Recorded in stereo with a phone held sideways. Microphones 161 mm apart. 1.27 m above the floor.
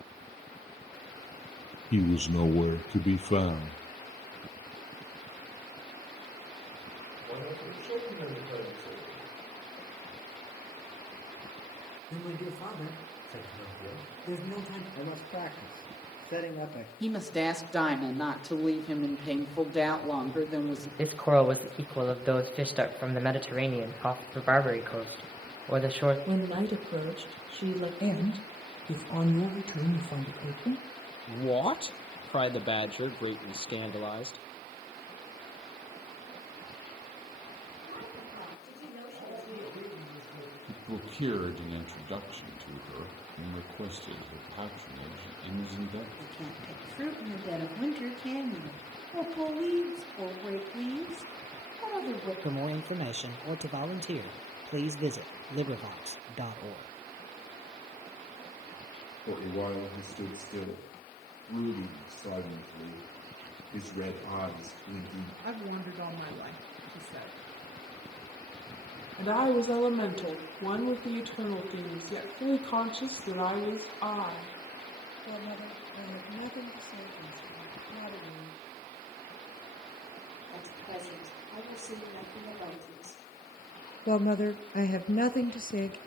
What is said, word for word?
He was nowhere to be found. My dear father, said Pinocchio, there's no time. I must practice. Setting up a... He must ask Dinah not to leave him in painful doubt longer than was... This coral was the equal of those fished up from the Mediterranean off the Barbary coast, or the shores... When night approached, she looked in. If on your return you find it open... What? Cried the Badger, greatly scandalized. He procured an introduction to her and requested her patronage in his endeavor. You can't pick fruit in the dead of winter, can you? Or pull weeds, or rake leaves. What other way? For more information or to volunteer, please visit LibriVox dot org. For a while he stood still, brooding silently, his red eyes blinking. I've wandered all my life, he said. And I was elemental, one with the eternal things, yet fully conscious that I was I. Well, Mother, I have nothing to say against you, not a word. At present, I will say nothing about this. Well, Mother, I have nothing to say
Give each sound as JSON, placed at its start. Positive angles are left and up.
{"t": 1.9, "sound": "a man speaking", "side_deg": 40, "distance_m": 0.6}
{"t": 7.2, "sound": "a man speaking", "side_deg": -50, "distance_m": 8.5}
{"t": 12.1, "sound": "a man speaking", "side_deg": 15, "distance_m": 4.0}
{"t": 14.9, "sound": "a man speaking", "side_deg": 55, "distance_m": 1.8}
{"t": 17.0, "sound": "a woman speaking", "side_deg": 0, "distance_m": 3.0}
{"t": 21.0, "sound": "a man speaking", "side_deg": -5, "distance_m": 1.3}
{"t": 26.3, "sound": "a woman speaking", "side_deg": -35, "distance_m": 2.0}
{"t": 28.0, "sound": "a woman speaking", "side_deg": 30, "distance_m": 1.6}
{"t": 31.3, "sound": "a man speaking", "side_deg": 35, "distance_m": 0.8}
{"t": 37.8, "sound": "a woman speaking", "side_deg": -65, "distance_m": 5.5}
{"t": 39.1, "sound": "a man speaking", "side_deg": -75, "distance_m": 7.0}
{"t": 40.7, "sound": "a man speaking", "side_deg": -35, "distance_m": 1.4}
{"t": 46.2, "sound": "a woman speaking", "side_deg": -5, "distance_m": 3.0}
{"t": 52.4, "sound": "a man speaking", "side_deg": -40, "distance_m": 0.7}
{"t": 59.3, "sound": "a man speaking", "side_deg": 45, "distance_m": 2.5}
{"t": 65.4, "sound": "a woman speaking", "side_deg": -85, "distance_m": 1.5}
{"t": 69.2, "sound": "a woman speaking", "side_deg": 35, "distance_m": 2.0}
{"t": 75.3, "sound": "a woman speaking", "side_deg": 55, "distance_m": 2.0}
{"t": 80.5, "sound": "a woman speaking", "side_deg": -45, "distance_m": 4.0}
{"t": 84.1, "sound": "a woman speaking", "side_deg": 55, "distance_m": 1.0}